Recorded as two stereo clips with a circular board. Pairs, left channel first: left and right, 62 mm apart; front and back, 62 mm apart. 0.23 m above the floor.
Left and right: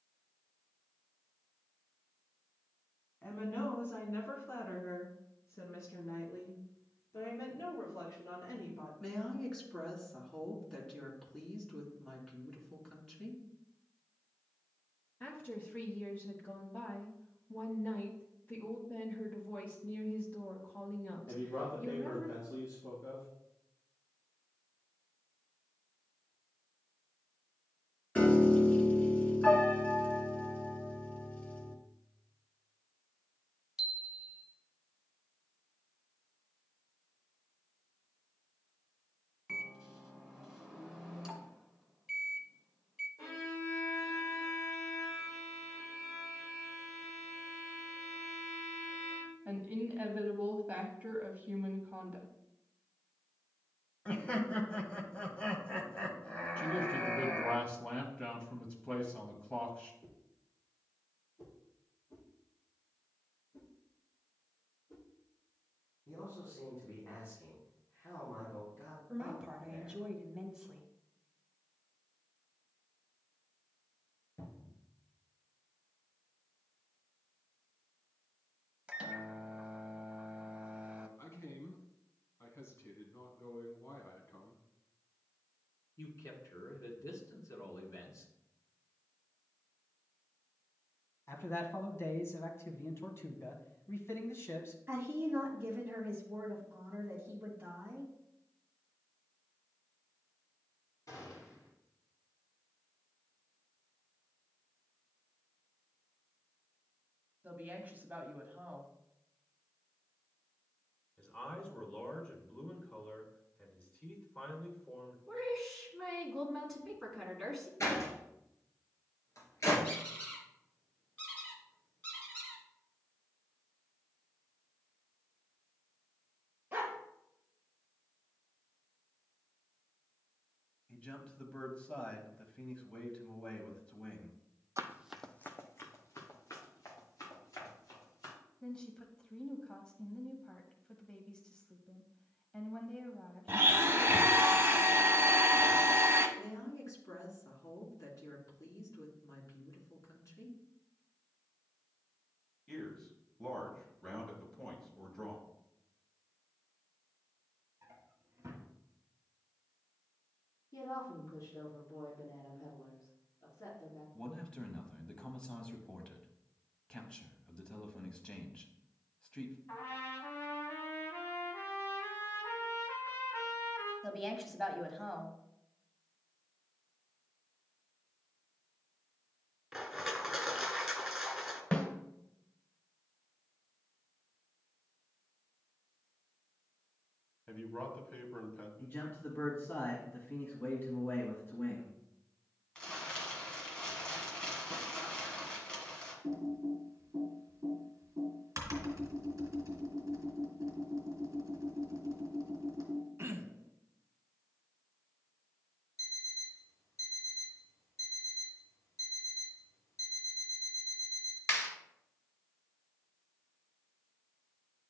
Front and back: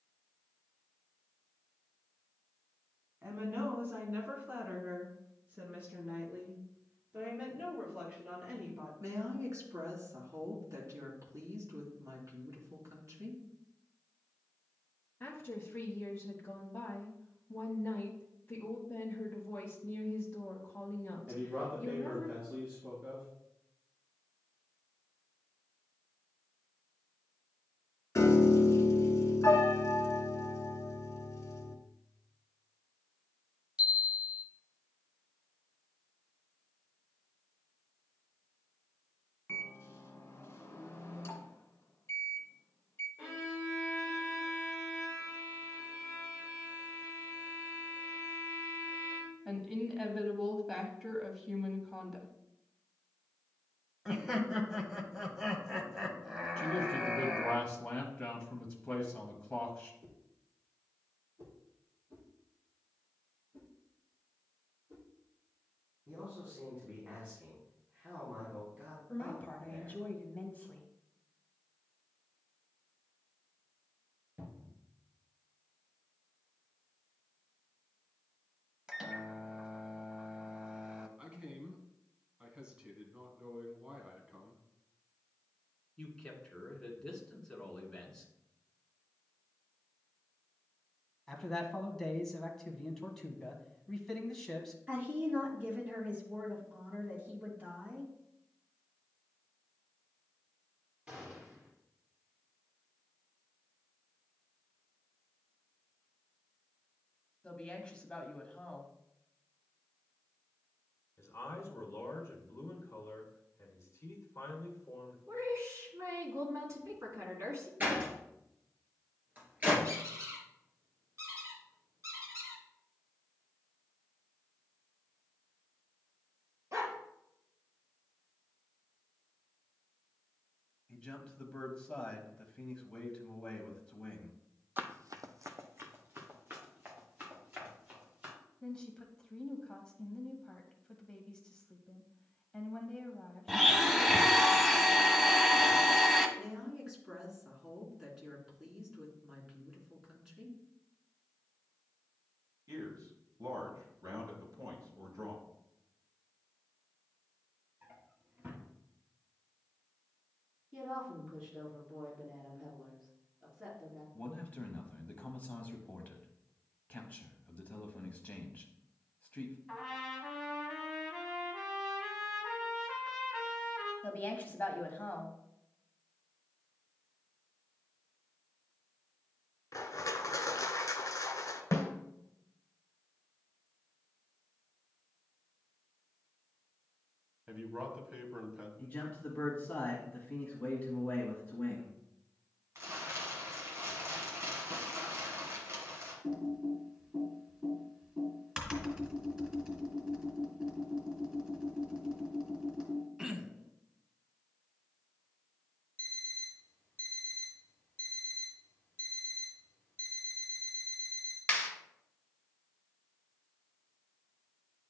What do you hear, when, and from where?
3.2 s a woman speaking: 140° left, 1.6 m; by 8.9 s 110° left, 4.5 m
9.0 s a woman speaking: 170° left, 2.5 m
15.2 s a woman speaking: 45° left, 1.3 m
21.3 s a man speaking: 115° left, 3 m
28.1 s a piano: 25° left, 1.3 m
33.8 s a chime: 155° right, 0.8 m
39.5 s a microwave: 10° right, 1.6 m
43.2 s a violin: 115° left, 4 m
49.5 s a woman speaking: 100° right, 1.2 m
54.0 s laughter: 115° left, 1.2 m
56.6 s a man speaking: 50° left, 1.3 m
60.0 s a whoosh: 145° left, 3.5 m
66.1 s a man speaking: 120° left, 2.5 m
69.1 s a woman speaking: 25° right, 1.6 m
74.4 s a cupboard door: 125° left, 2 m
78.9 s a microwave: 130° right, 0.8 m
81.2 s a man speaking: 110° left, 1.6 m
86.0 s a man speaking: 80° left, 2.0 m
91.3 s a man speaking: 80° left, 1.5 m
94.9 s a woman speaking: 135° right, 1.4 m
101.1 s a gunshot: 115° left, 3.5 m
107.4 s a woman speaking: 60° right, 1.1 m
111.2 s a man speaking: 30° left, 2 m
115.3 s a woman speaking: 175° left, 2.5 m
117.8 s a door slam: 120° left, 2.5 m
119.8 s a squeak: 155° left, 2.5 m
126.7 s a dog barking: 150° right, 2 m
130.9 s a man speaking: 50° left, 1.1 m
134.8 s running footsteps: 125° right, 0.6 m; by 138.3 s 120° left, 5 m
138.6 s a woman speaking: 50° left, 0.9 m
143.5 s a blender: 100° right, 0.8 m
146.4 s a woman speaking: 105° left, 2.5 m
152.7 s a man speaking: 170° left, 3.5 m
157.8 s a drawer: 125° right, 1.5 m
160.7 s a woman speaking: 115° left, 3.5 m
164.1 s a man speaking: 30° left, 1.1 m
169.7 s a trumpet: 95° left, 1.6 m
174.0 s a woman speaking: 5° left, 1.1 m
179.7 s crushing: 5° right, 1.0 m
181.7 s a snare drum: 25° left, 2.0 m
187.5 s a man speaking: 130° left, 1.2 m
188.8 s a man speaking: 55° left, 1.7 m
192.8 s crumpling: 160° left, 1.9 m
196.2 s typing on a keyboard: 105° right, 2.0 m
203.2 s throat clearing: 105° right, 0.5 m
206.0 s an alarm clock: 55° left, 1.6 m
211.5 s a clap: 60° left, 2 m